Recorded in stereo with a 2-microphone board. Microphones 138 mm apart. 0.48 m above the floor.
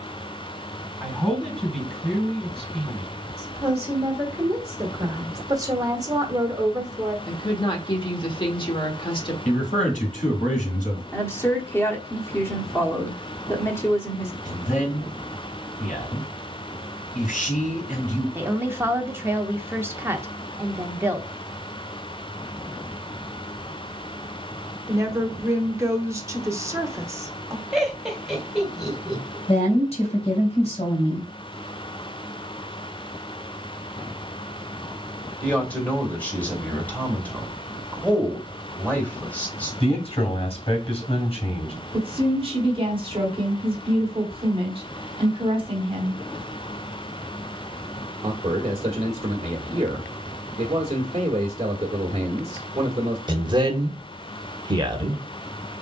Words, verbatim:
I hold it to be clearly expedient. Suppose he never commits the crimes. But Sir Lancelot rode over Thorpe. I could not give you the things you are accustomed. He referred to two abrasions of... An absurd, chaotic confusion followed, but Mitya was in his... Then, he added, if she and you... They only followed the trail we first cut, and then built. Whenever Grim goes to the surface. Then to forgive and console me. He ought to know that she is a mere automaton, cold, lifeless. The external aspect is unchanged. But soon she began stroking his beautiful plumage and caressing him. Awkward as such an instrument may appear, it was in Feyway's delicate little hands one of the most... And then, he added,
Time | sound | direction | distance
1.0 | a man speaking | 5° left (ahead or behind) | 2.5 m
3.4 | a woman speaking | 20° right (ahead or behind) | 1.5 m
5.5 | a woman speaking | 25° right (ahead or behind) | 1.2 m
7.3 | a woman speaking | 35° left (ahead or behind) | 1.3 m
9.4 | a man speaking | 70° left (ahead or behind) | 3 m
11.1 | a woman speaking | 20° left (ahead or behind) | 1.2 m
14.4 | a man speaking | 75° left (ahead or behind) | 3 m
18.4 | a woman speaking | 15° right (ahead or behind) | 0.7 m
24.9 | a woman speaking | 20° right (ahead or behind) | 0.8 m
27.7 | laughter | 5° right (ahead or behind) | 1.9 m
29.5 | a woman speaking | 50° left (ahead or behind) | 2.5 m
35.4 | a man speaking | 10° left (ahead or behind) | 2.5 m
39.8 | a man speaking | 45° left (ahead or behind) | 2 m
41.9 | a woman speaking | 40° right (ahead or behind) | 1.5 m
48.2 | a man speaking | 35° right (ahead or behind) | 1.2 m
53.3 | a man speaking | 35° right (ahead or behind) | 0.9 m